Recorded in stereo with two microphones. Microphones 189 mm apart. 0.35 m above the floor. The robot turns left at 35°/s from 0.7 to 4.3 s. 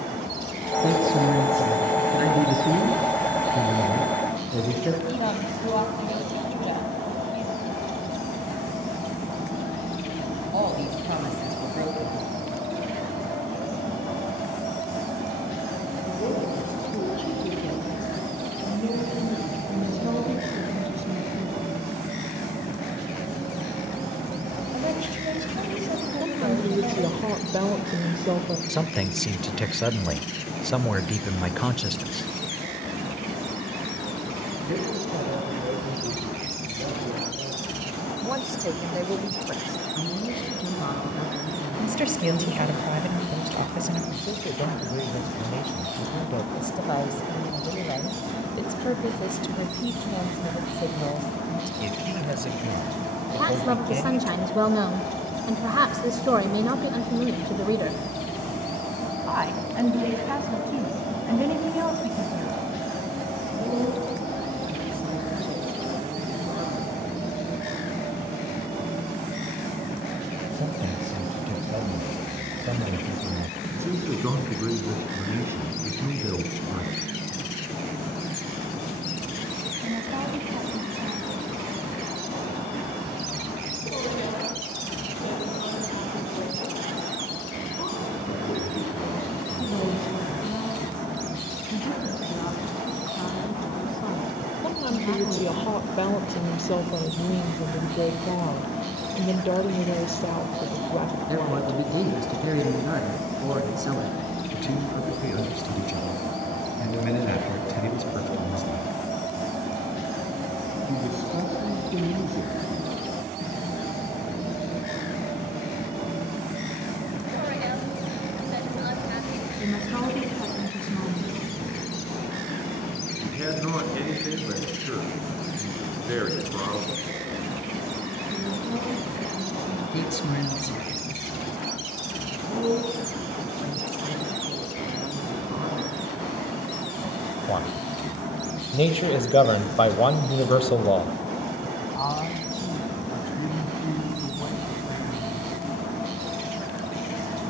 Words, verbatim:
Exactly. I do the same. And you know what? Every trip, Even procrastinating just misses. All these promises were broken. Goals to achieve get planned, and maybe nostalgic changes my preference. Eventually, something felt Finally, a right. hot balcony sofa. Something seemed to tick suddenly, somewhere deep in my consciousness. This is probably working too much. What do I know? Once taken, they will be traced. I used to have everything. mister Skeelty had a private enclosed office and a Sister, don't agree with explanation. She's no dope. This device, in real life, its purpose is to repeat transmitted signals into. If he has a point, Cat's love supposing of the any. sunshine is well known, and perhaps this story may not be unfamiliar to the reader. Aye, and Blaze Castle too, and anything else we can hear of. Well, I decided to check scientific articles. Something seemed to tick suddenly, somewhere deep in my. Sister, don't agree with explanation. She's no dope, right? The nostalgic presence is magic. Sorry, guests. Don't unhappy breakfast. Hi, I really hate noise. Noise never allows itself. Indifferent to the object was clattering oversight. Sometimes you would see a hawk balancing himself on his wings under the gray cloud, and then darting away south with a rapid Therefore, it flight. would be dangerous to carry it in the garden or in the cellar. The two perfectly understood each other, and a minute after, Teddy was perched on his knee. He discusses the music, Kira. Sorry, guests. Said an unhappy. The nostalgic cut into small bits. He had not anything but a shirt, and he was very proud to show it. The nostalgic cut into small. Kate smiled sadly. Well, I decided to check scientific articles. one. Nature is governed by one universal law. I, too, have been through the white plains.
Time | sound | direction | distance
0.8 | a man speaking | 40° right | 4 m
2.1 | a man speaking | 115° right | 5.5 m
5.1 | a woman speaking | 30° left (ahead or behind) | 2.5 m
10.5 | a woman speaking | 55° right (ahead or behind) | 2.5 m
16.1 | a woman speaking | 40° left (ahead or behind) | 8.5 m
19.7 | a woman speaking | 35° right (ahead or behind) | 5.5 m
24.7 | a woman speaking | 45° right (ahead or behind) | 2 m
26.2 | a woman speaking | 25° right (ahead or behind) | 1.2 m
28.7 | a man speaking | centre (ahead or behind) | 0.9 m
34.7 | a man speaking | 75° right (ahead or behind) | 8.5 m
38.2 | a woman speaking | 15° right (ahead or behind) | 0.9 m
40.0 | a man speaking | 25° left (ahead or behind) | 4 m
41.8 | a woman speaking | 45° right (ahead or behind) | 2 m
44.1 | a man speaking | 40° left (ahead or behind) | 1.3 m
46.5 | a woman speaking | 25° left (ahead or behind) | 1.7 m
51.8 | a man speaking | 55° right (ahead or behind) | 1.3 m
53.3 | a woman speaking | 20° right (ahead or behind) | 1.2 m
59.3 | a woman speaking | 10° right (ahead or behind) | 2.5 m
63.6 | a woman speaking | 30° right (ahead or behind) | 6 m
70.5 | a man speaking | 40° right (ahead or behind) | 1.6 m
73.7 | a man speaking | 15° right (ahead or behind) | 3 m
79.8 | a woman speaking | 30° right (ahead or behind) | 2 m
83.8 | a woman speaking | 35° left (ahead or behind) | 5 m
88.2 | a man speaking | 40° left (ahead or behind) | 7.5 m
89.6 | a woman speaking | 20° left (ahead or behind) | 3.5 m
94.6 | a woman speaking | 30° left (ahead or behind) | 1.0 m
101.3 | a man speaking | 20° right (ahead or behind) | 4 m
104.5 | a man speaking | 65° left (ahead or behind) | 3.5 m
110.9 | a man speaking | 35° right (ahead or behind) | 2.5 m
117.3 | a woman speaking | 60° right (ahead or behind) | 2.5 m
119.6 | a woman speaking | 5° left (ahead or behind) | 4 m
123.2 | a man speaking | 10° right (ahead or behind) | 5 m
128.3 | a woman speaking | 30° right (ahead or behind) | 6 m
129.9 | a man speaking | 70° left (ahead or behind) | 3 m
132.5 | a woman speaking | 30° right (ahead or behind) | 4.5 m
137.5 | a man speaking | 30° left (ahead or behind) | 1.6 m
141.9 | a man speaking | 20° left (ahead or behind) | 2.5 m